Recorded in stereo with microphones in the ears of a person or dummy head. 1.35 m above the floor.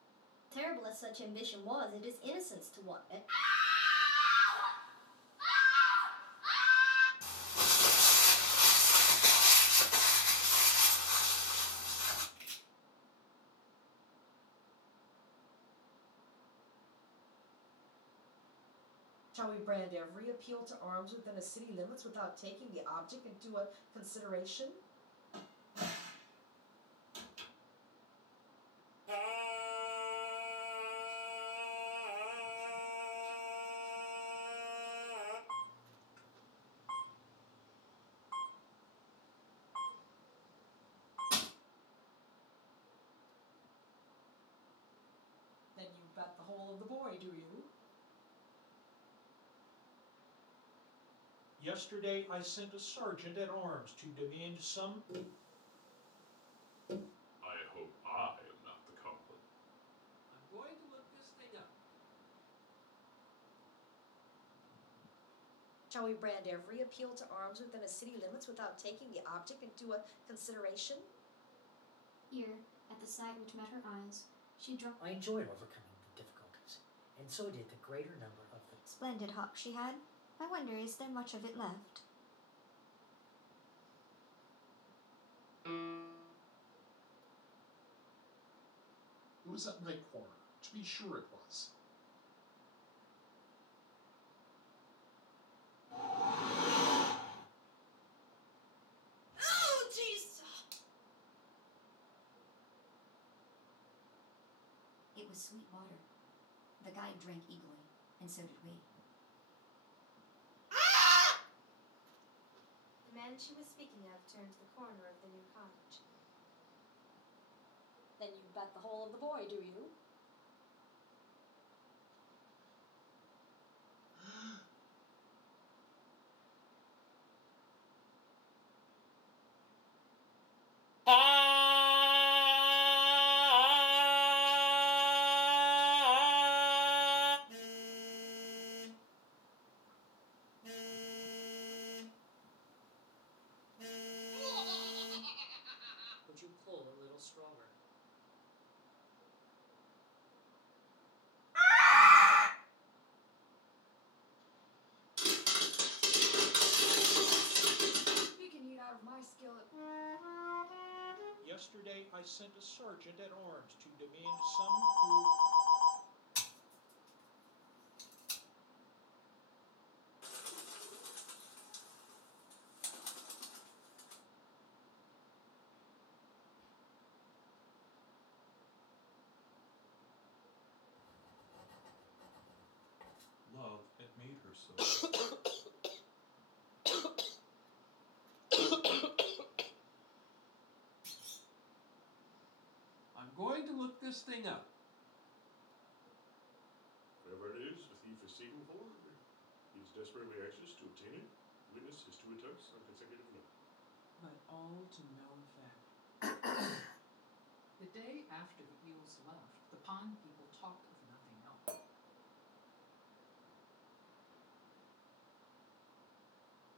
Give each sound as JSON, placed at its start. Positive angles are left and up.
{"t": 0.5, "sound": "a woman speaking", "side_deg": -35, "distance_m": 0.8}
{"t": 3.3, "sound": "a scream", "side_deg": -10, "distance_m": 1.5}
{"t": 7.2, "sound": "crumpling", "side_deg": 40, "distance_m": 0.7}
{"t": 12.3, "sound": "chopping", "side_deg": -40, "distance_m": 1.3}
{"t": 19.3, "sound": "a woman speaking", "side_deg": -55, "distance_m": 1.0}
{"t": 25.3, "sound": "a cupboard door", "side_deg": -30, "distance_m": 0.5}
{"t": 29.1, "sound": "singing", "side_deg": -55, "distance_m": 0.9}
{"t": 35.5, "sound": "a camera shutter", "side_deg": 5, "distance_m": 1.6}
{"t": 41.3, "sound": "crushing", "side_deg": -45, "distance_m": 1.0}
{"t": 45.8, "sound": "a woman speaking", "side_deg": -65, "distance_m": 1.0}
{"t": 51.6, "sound": "a man speaking", "side_deg": -35, "distance_m": 1.6}
{"t": 55.1, "sound": "tapping", "side_deg": -40, "distance_m": 0.8}
{"t": 57.4, "sound": "a man speaking", "side_deg": -40, "distance_m": 1.5}
{"t": 60.3, "sound": "a woman speaking", "side_deg": -45, "distance_m": 1.5}
{"t": 65.9, "sound": "a woman speaking", "side_deg": 70, "distance_m": 0.7}
{"t": 72.3, "sound": "a woman speaking", "side_deg": -30, "distance_m": 0.9}
{"t": 75.0, "sound": "a man speaking", "side_deg": -20, "distance_m": 1.3}
{"t": 78.9, "sound": "a woman speaking", "side_deg": 10, "distance_m": 0.5}
{"t": 85.7, "sound": "a piano", "side_deg": -45, "distance_m": 0.8}
{"t": 89.4, "sound": "a man speaking", "side_deg": -10, "distance_m": 1.1}
{"t": 95.9, "sound": "a whoosh", "side_deg": 20, "distance_m": 1.6}
{"t": 99.3, "sound": "a shout", "side_deg": -50, "distance_m": 1.0}
{"t": 100.7, "sound": "a finger snap", "side_deg": -55, "distance_m": 0.5}
{"t": 105.2, "sound": "a woman speaking", "side_deg": 10, "distance_m": 1.6}
{"t": 110.7, "sound": "a scream", "side_deg": -35, "distance_m": 0.7}
{"t": 113.0, "sound": "a woman speaking", "side_deg": 0, "distance_m": 1.5}
{"t": 118.2, "sound": "a woman speaking", "side_deg": 20, "distance_m": 0.7}
{"t": 124.1, "sound": "a gasp", "side_deg": -45, "distance_m": 1.1}
{"t": 131.1, "sound": "singing", "side_deg": 5, "distance_m": 0.5}
{"t": 137.5, "sound": "a phone buzzing", "side_deg": -35, "distance_m": 1.6}
{"t": 144.3, "sound": "laughter", "side_deg": -50, "distance_m": 0.9}
{"t": 146.3, "sound": "a man speaking", "side_deg": -45, "distance_m": 0.7}
{"t": 151.6, "sound": "a scream", "side_deg": -15, "distance_m": 1.0}
{"t": 155.2, "sound": "a pop", "side_deg": -40, "distance_m": 1.1}
{"t": 158.4, "sound": "a woman speaking", "side_deg": -5, "distance_m": 1.1}
{"t": 159.7, "sound": "a flute", "side_deg": 30, "distance_m": 0.7}
{"t": 161.4, "sound": "a man speaking", "side_deg": -25, "distance_m": 0.6}
{"t": 164.2, "sound": "a phone ringing", "side_deg": 45, "distance_m": 0.9}
{"t": 166.3, "sound": "scissors", "side_deg": 30, "distance_m": 1.1}
{"t": 170.2, "sound": "a bird", "side_deg": 30, "distance_m": 0.7}
{"t": 176.6, "sound": "whispering", "side_deg": 50, "distance_m": 0.6}
{"t": 180.9, "sound": "writing", "side_deg": 20, "distance_m": 0.8}
{"t": 183.4, "sound": "a man speaking", "side_deg": 15, "distance_m": 1.6}
{"t": 184.8, "sound": "a cough", "side_deg": 40, "distance_m": 0.6}
{"t": 191.0, "sound": "a clunk", "side_deg": 0, "distance_m": 1.7}
{"t": 193.2, "sound": "a woman speaking", "side_deg": -15, "distance_m": 0.8}
{"t": 197.2, "sound": "a man speaking", "side_deg": -35, "distance_m": 0.9}
{"t": 204.2, "sound": "a woman speaking", "side_deg": 20, "distance_m": 0.6}
{"t": 206.2, "sound": "throat clearing", "side_deg": 40, "distance_m": 1.0}
{"t": 207.8, "sound": "a woman speaking", "side_deg": -30, "distance_m": 1.1}
{"t": 211.7, "sound": "a clink", "side_deg": -50, "distance_m": 0.6}